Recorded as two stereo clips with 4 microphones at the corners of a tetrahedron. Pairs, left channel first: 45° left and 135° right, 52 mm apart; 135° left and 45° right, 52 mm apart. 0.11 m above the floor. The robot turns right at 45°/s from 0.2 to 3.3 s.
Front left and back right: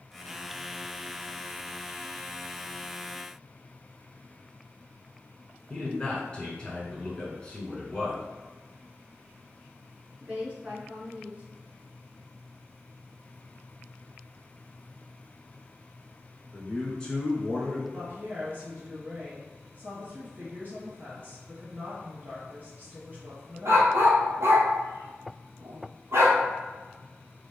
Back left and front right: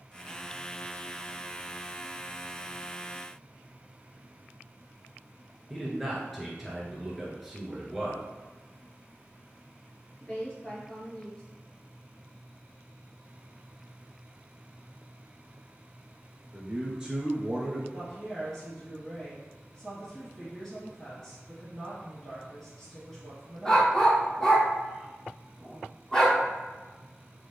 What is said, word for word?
He did not take time to look up and see what it was. Vase by Connie. The new two Warner. LaPierre seemed to be gray. Saw the three figures on the fence, but could not in the darkness distinguish one from another.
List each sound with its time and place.
5.7 s a man speaking: 40° left, 1.1 m
10.2 s a woman speaking: 175° right, 1.4 m
16.5 s a man speaking: 5° right, 1.1 m
17.9 s a woman speaking: 160° right, 1.9 m
23.6 s a dog barking: 150° right, 0.8 m